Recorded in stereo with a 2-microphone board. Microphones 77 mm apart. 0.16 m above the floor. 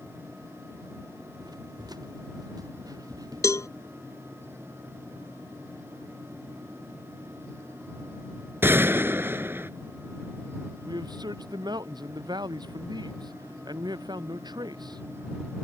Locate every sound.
1.4 s footsteps: 65° right (ahead or behind); by 3.4 s 55° right (ahead or behind)
3.4 s a cowbell: 40° left (ahead or behind)
8.6 s a gunshot: 30° right (ahead or behind)
10.9 s a man speaking: 70° right (ahead or behind)